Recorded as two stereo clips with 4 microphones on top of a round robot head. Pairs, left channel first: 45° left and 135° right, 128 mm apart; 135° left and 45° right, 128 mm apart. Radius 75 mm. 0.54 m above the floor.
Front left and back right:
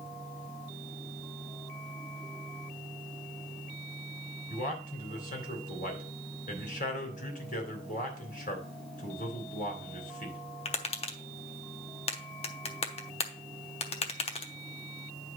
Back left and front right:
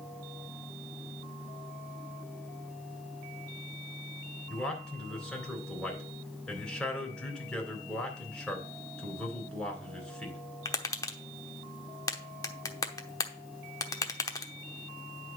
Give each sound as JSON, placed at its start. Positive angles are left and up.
{"t": 4.5, "sound": "a man speaking", "azimuth_deg": 55, "distance_m": 3.0}
{"t": 10.7, "sound": "tapping", "azimuth_deg": 75, "distance_m": 1.0}